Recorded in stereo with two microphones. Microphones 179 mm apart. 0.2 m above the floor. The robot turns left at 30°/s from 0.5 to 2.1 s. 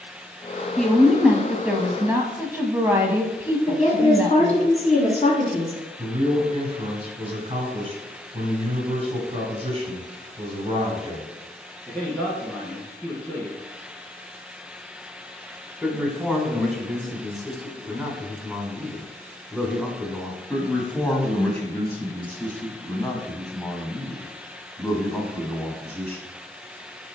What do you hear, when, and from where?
0.8 s a woman speaking: centre (ahead or behind), 1.0 m; by 4.7 s 15° right (ahead or behind), 1.0 m
3.7 s a woman speaking: 40° left (ahead or behind), 1.7 m
6.0 s a man speaking: 35° right (ahead or behind), 1.8 m
11.9 s a man speaking: 10° left (ahead or behind), 1.4 m
15.8 s a man speaking: centre (ahead or behind), 1.3 m
20.5 s a man speaking: 10° left (ahead or behind), 1.2 m